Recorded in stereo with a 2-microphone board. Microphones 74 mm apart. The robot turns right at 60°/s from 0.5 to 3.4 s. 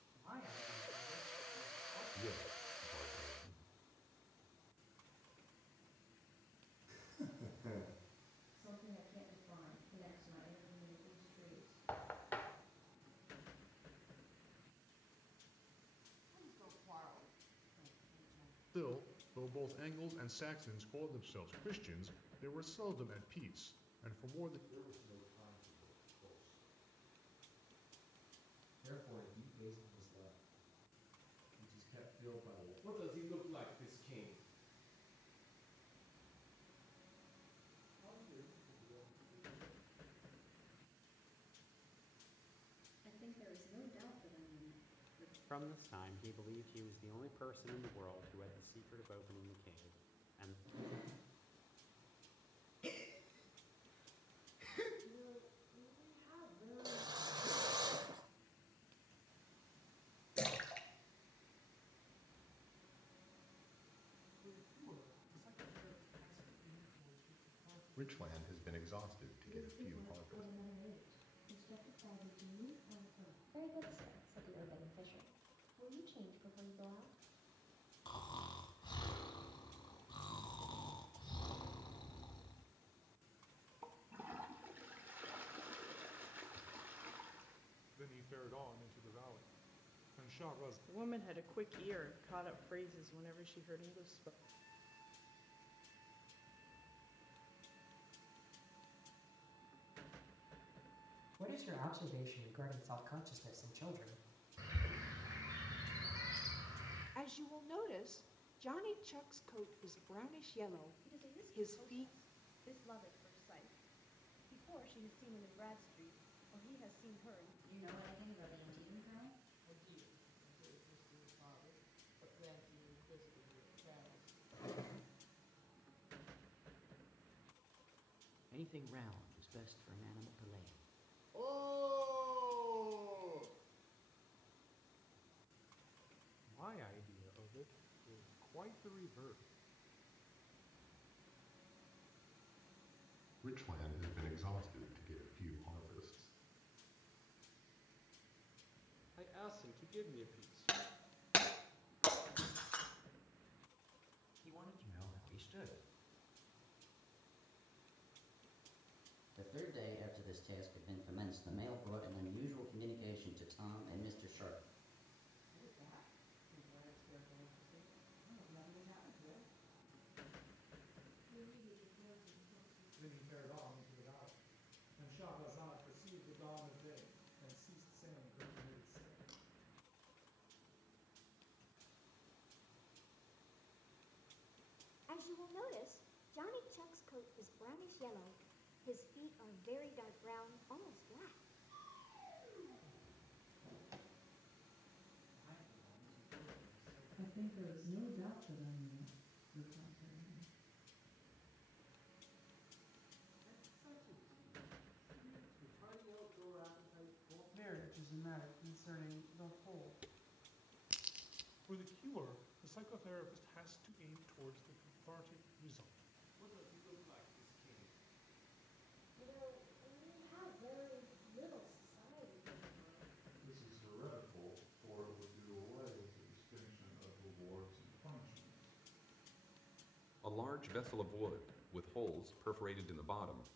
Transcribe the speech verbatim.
Something I can't define connects my inner community to trees. Still, though both Angles and Saxons called themselves Christians, they were seldom at peace, and for more than there was no time to work close. Therefore, a deep basin was left, which is kept filled by water. What does he look like, this king? I think there is no doubt that I'm in it. From this time, he believed he was the only person in the world who had the secret of opening the cave, and Richland has been exhausted to get a few harvest. Instructed by Virginia L. Earp. Very good, sir, said the ear-bedding fisher. Will you change before you go out? Then he fared on into the valley, and Shahrazad. The woman had a quick ear, caught up phrases whenever she heard English spoken. What is your observation regarding self-consciousness in children? As you will notice, Johnny Chuck's coat is brownish yellow. It is a risky His process, feet... this love at first sight. Before she has seen him in Bradstreet, or he has seen her in... Do you know anything about the Antietam, Colonel? I did, until it was to your father, but glancing inquisitively at Travis. Anything round is best for an animal to lay in. Oh! My idea of it is quite the reverse. Richland has been exhausted to get a few harvests. I asked him to give me a piece. He wanted to know how he stood. The third day after this task had been commenced, the mail brought an unusual communication to Tom and Mister Sharp. What was that? Inquired Scarecrow anxiously. I hope nothing has happened to it. He immediately answered the postman. Then he fared on into the valley, and Shahrazad perceived the dawn of day, and ceased saying her permitted say. As you will notice, Johnny Chuck's coat is brownish yellow. His feet are very dark brown, almost black. Behind the woman was a girl in a silk. I think there is no doubt that I'm in it, replied Diana. That's such a tease. Submit to hearty outdoor appetite. Both marriage is a matter concerning the whole. For the cure, the psychotherapist has to aim towards the cathartic result. What does he look like, this king? You know, we have very little society here in the world. This is heretical, for it would do away with the distinction of rewards and punishments. A large vessel of wood, with holes perforated in the bottom,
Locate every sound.
0.1 s a man speaking: 160° right, 4.5 m; by 2.0 s 70° right, 4.5 m
2.1 s a man speaking: 25° left (ahead or behind), 1.3 m; by 3.6 s centre (ahead or behind), 1.3 m
6.9 s laughter: 45° right (ahead or behind), 4.5 m
8.6 s a woman speaking: 50° right (ahead or behind), 6 m
11.9 s knocking: 25° left (ahead or behind), 1.1 m
16.3 s a woman speaking: 55° right (ahead or behind), 2.5 m
18.7 s a man speaking: 5° right (ahead or behind), 1.1 m
24.7 s a man speaking: 75° right (ahead or behind), 4.5 m
28.8 s a man speaking: 65° right (ahead or behind), 7 m
32.8 s a man speaking: 5° right (ahead or behind), 5 m
38.0 s a man speaking: 65° right (ahead or behind), 5.5 m
43.0 s a woman speaking: centre (ahead or behind), 6.5 m
45.5 s a man speaking: 25° left (ahead or behind), 0.8 m
50.6 s a drawer: 75° right (ahead or behind), 3 m
52.8 s a gasp: 15° left (ahead or behind), 2.0 m
55.0 s a woman speaking: 60° right (ahead or behind), 5.5 m
56.8 s a whoosh: 65° right (ahead or behind), 0.6 m
60.4 s a splash: 10° left (ahead or behind), 1.5 m
64.4 s a man speaking: 55° right (ahead or behind), 3.5 m
68.0 s a man speaking: 15° right (ahead or behind), 1.8 m
69.5 s a woman speaking: 60° right (ahead or behind), 10 m
73.5 s a woman speaking: 65° right (ahead or behind), 2.5 m
78.0 s snoring: 85° left, 1.0 m
83.8 s a toilet flushing: 25° right (ahead or behind), 1.0 m
88.0 s a man speaking: centre (ahead or behind), 0.9 m
90.9 s a woman speaking: 10° right (ahead or behind), 0.8 m
94.4 s a trumpet: 75° left (ahead or behind), 2.0 m
101.4 s a man speaking: 50° right (ahead or behind), 2.5 m
104.6 s a bird: 50° right (ahead or behind), 4 m
107.2 s a woman speaking: 10° left (ahead or behind), 0.9 m
111.0 s a woman speaking: 15° left (ahead or behind), 1.6 m
117.7 s a woman speaking: 80° right, 4.5 m
119.7 s a woman speaking: 65° right (ahead or behind), 3 m
124.5 s a drawer: 50° left (ahead or behind), 1.1 m
128.5 s a man speaking: 20° right (ahead or behind), 1.1 m
131.3 s a shout: 45° right (ahead or behind), 1.0 m
136.5 s a man speaking: 20° left (ahead or behind), 0.8 m
143.4 s a man speaking: 15° right (ahead or behind), 2.5 m
149.2 s a man speaking: 5° right (ahead or behind), 1.1 m
150.7 s breaking glass: 20° left (ahead or behind), 1.6 m
154.4 s a man speaking: centre (ahead or behind), 2.5 m
159.4 s a man speaking: 70° right (ahead or behind), 3 m
165.5 s a man speaking: 80° right, 8.5 m
171.3 s a woman speaking: 75° right (ahead or behind), 5.5 m
173.0 s a man speaking: 40° right (ahead or behind), 9 m
179.3 s a camera shutter: 70° right (ahead or behind), 1.3 m
185.1 s a woman speaking: 35° left (ahead or behind), 1.1 m
191.7 s crushing: 85° right, 8.5 m
193.5 s a drawer: 45° right (ahead or behind), 1.2 m
195.3 s a man speaking: 60° right (ahead or behind), 9 m
197.2 s a woman speaking: 65° right (ahead or behind), 4 m
203.4 s a man speaking: 50° right (ahead or behind), 4 m
207.5 s a woman speaking: 40° left (ahead or behind), 3 m
210.0 s a crack: 15° right (ahead or behind), 0.6 m
211.7 s a man speaking: 10° left (ahead or behind), 1.4 m
216.4 s a man speaking: 30° right (ahead or behind), 3.5 m
219.2 s a woman speaking: 70° right (ahead or behind), 10 m
223.4 s a man speaking: 60° right (ahead or behind), 8 m
230.2 s a man speaking: 10° left (ahead or behind), 1.0 m